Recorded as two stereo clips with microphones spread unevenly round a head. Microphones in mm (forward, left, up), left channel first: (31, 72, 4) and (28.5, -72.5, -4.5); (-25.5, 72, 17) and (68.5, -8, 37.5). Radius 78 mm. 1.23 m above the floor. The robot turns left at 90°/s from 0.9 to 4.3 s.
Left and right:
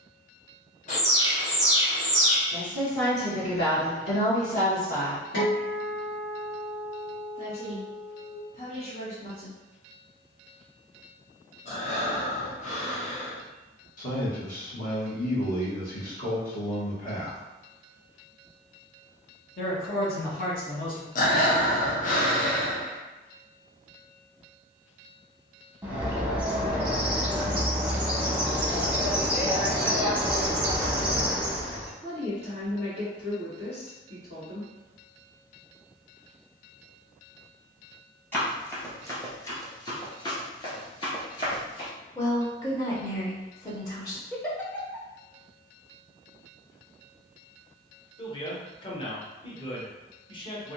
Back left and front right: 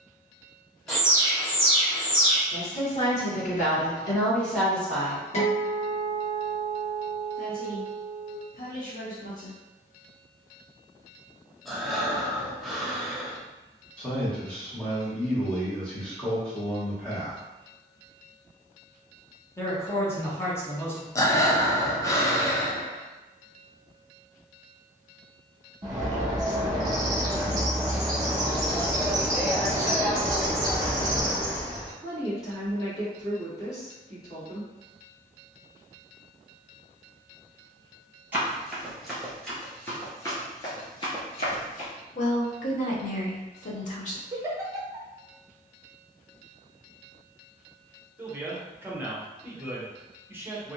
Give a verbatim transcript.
Yeah, stay scientific about it, and I'll be satisfied. thirteen. Polish roast mutton. Scientist smiling evilly as he skulks along the path. There are chords in the hearts of the most... Plenty of time when I get through with this, he told them. Well, good night, Mary, said Natasha. Sylvia, come now. Be good. You shan't wear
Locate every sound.
0.9 s an alarm: 55° left, 1.7 m; by 2.4 s 75° right, 1.7 m
2.5 s a woman speaking: 140° right, 1.7 m; by 5.2 s 60° left, 1.7 m
5.3 s a guitar: 115° left, 1.4 m
7.4 s a woman speaking: 145° left, 0.7 m
11.7 s breathing: 50° left, 0.9 m
14.0 s a man speaking: 60° left, 1.8 m
19.6 s a man speaking: 70° left, 1.1 m
21.1 s breathing: 90° left, 0.7 m
25.8 s a bird: 15° right, 0.9 m
32.0 s a woman speaking: 75° left, 1.7 m
38.3 s running footsteps: 20° left, 1.6 m; by 41.9 s 125° left, 1.6 m
42.1 s a woman speaking: 160° left, 0.8 m
44.3 s a giggle: 15° left, 0.7 m
48.2 s a man speaking: 30° left, 1.0 m